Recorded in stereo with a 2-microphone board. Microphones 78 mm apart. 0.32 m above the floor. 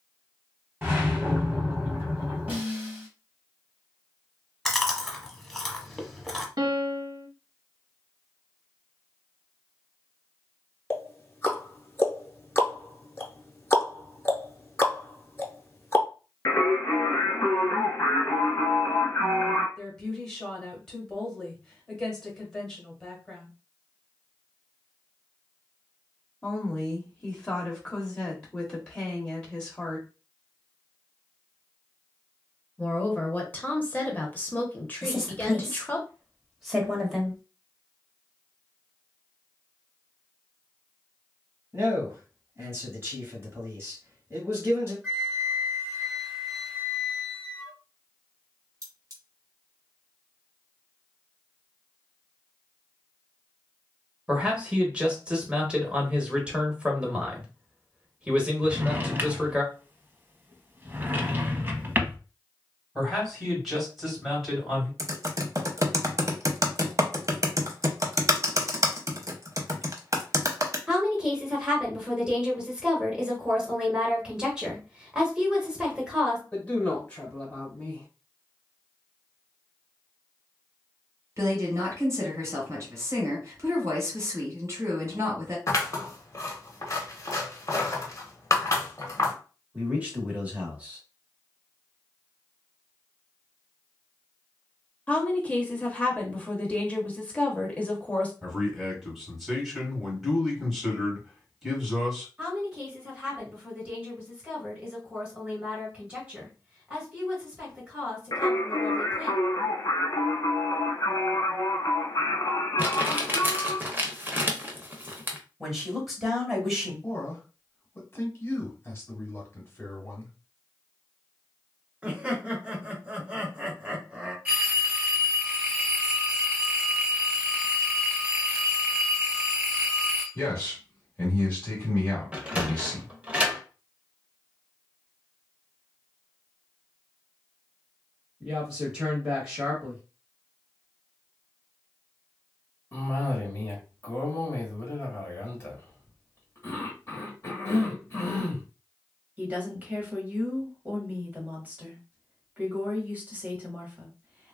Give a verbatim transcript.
Their beauty shone out too boldly against a conventional background. Only he thought of Cosette with a pang at his heart. Moreover, what Tom said about the smoking tree began to trouble, said one of them. No, answered the chief of the police. It was given to... Perhaps he had just dismounted on his return from the mine. He was English enough to disregard... Perhaps he had just dismounted on... How many cases have happened before the danger was discovered is of course only a matter of conjecture, as few would suspect the cause. But do not trouble about me. Billy did not consider herself much of a singer, but her voice was sweet and true, and not with a... We reached the widow's house. How many cases have happened before the danger was discovered is, of course... Every act of sensation, when duly considered, gives us... How many cases have happened before the danger was discovered is, of course, only a matter of conjecture, as few would suspect the cause to come from the lovely plant. When she looks down, I wish she... Aura, what think you? Asked the reluctant fair one. Yes, and he has taken me out. Let me see. The officer turned back sharply. Madre mía, cómo me duele la garganta. He doesn't care for you or me, the monster, Grigori used to say to Marfa,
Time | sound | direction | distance
0.8 | a whoosh | 20° right (ahead or behind) | 1.5 m
2.5 | a snare drum | 20° right (ahead or behind) | 1.0 m
4.7 | chewing | 5° left (ahead or behind) | 0.7 m
6.6 | a piano | 60° right (ahead or behind) | 0.5 m
10.9 | ticking | 30° left (ahead or behind) | 0.8 m
16.4 | singing | 40° left (ahead or behind) | 1.8 m
19.8 | a woman speaking | 10° left (ahead or behind) | 1.3 m
26.4 | a woman speaking | 15° left (ahead or behind) | 0.9 m
32.8 | a woman speaking | 25° left (ahead or behind) | 0.8 m
35.0 | a woman speaking | 5° right (ahead or behind) | 1.2 m
41.7 | a man speaking | 30° right (ahead or behind) | 1.3 m
45.0 | a flute | 5° right (ahead or behind) | 1.4 m
48.8 | cutlery clinking | 50° right (ahead or behind) | 1.0 m
54.3 | a man speaking | 15° right (ahead or behind) | 1.0 m
58.6 | a drawer | 30° right (ahead or behind) | 0.6 m
63.0 | a man speaking | 5° right (ahead or behind) | 1.8 m
65.0 | typing on a keyboard | 45° right (ahead or behind) | 0.6 m
70.9 | a woman speaking | 10° right (ahead or behind) | 1.0 m
76.5 | a man speaking | 20° left (ahead or behind) | 1.4 m
81.4 | a woman speaking | 40° right (ahead or behind) | 1.6 m
85.7 | scissors | 40° left (ahead or behind) | 0.9 m
89.7 | a man speaking | 20° right (ahead or behind) | 1.2 m
95.1 | a woman speaking | 20° left (ahead or behind) | 0.8 m
98.4 | a man speaking | 5° right (ahead or behind) | 1.7 m
102.4 | a woman speaking | 15° right (ahead or behind) | 2.0 m
108.3 | singing | 50° left (ahead or behind) | 0.7 m
112.8 | crumpling | 25° right (ahead or behind) | 0.7 m
115.6 | a man speaking | centre (ahead or behind) | 1.2 m
117.0 | a man speaking | 30° left (ahead or behind) | 1.3 m
122.0 | laughter | 15° right (ahead or behind) | 0.8 m
124.5 | a phone ringing | 15° right (ahead or behind) | 1.6 m
130.3 | a man speaking | 20° left (ahead or behind) | 1.5 m
132.3 | a sliding door | 15° right (ahead or behind) | 0.7 m
138.4 | a woman speaking | 10° right (ahead or behind) | 1.2 m
142.9 | a cough | 35° left (ahead or behind) | 1.4 m
149.4 | a woman speaking | 20° right (ahead or behind) | 1.3 m